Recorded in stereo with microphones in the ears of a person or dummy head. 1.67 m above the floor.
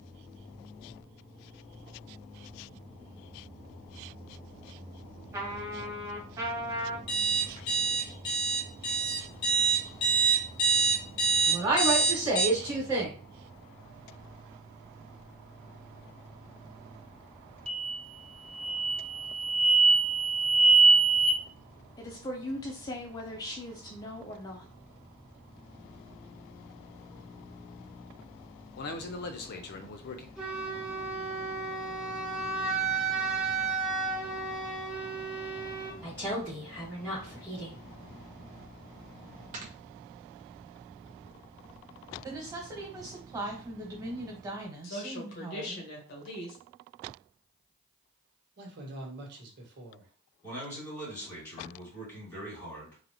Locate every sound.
5.3 s a trumpet: 15° right (ahead or behind), 1.7 m
7.1 s an alarm clock: 30° left (ahead or behind), 1.3 m
11.5 s a woman speaking: 15° right (ahead or behind), 1.1 m
17.7 s an explosion: centre (ahead or behind), 1.0 m
22.0 s a woman speaking: 20° left (ahead or behind), 0.6 m
28.8 s a man speaking: 60° left (ahead or behind), 0.5 m
30.4 s a flute: centre (ahead or behind), 0.8 m
36.0 s a woman speaking: 5° left (ahead or behind), 1.7 m
39.5 s snoring: 45° right (ahead or behind), 1.1 m
42.2 s a woman speaking: 15° right (ahead or behind), 1.2 m
44.8 s a woman speaking: 65° left (ahead or behind), 1.4 m
48.6 s a man speaking: 65° right (ahead or behind), 1.6 m
50.4 s a man speaking: 15° left (ahead or behind), 2.5 m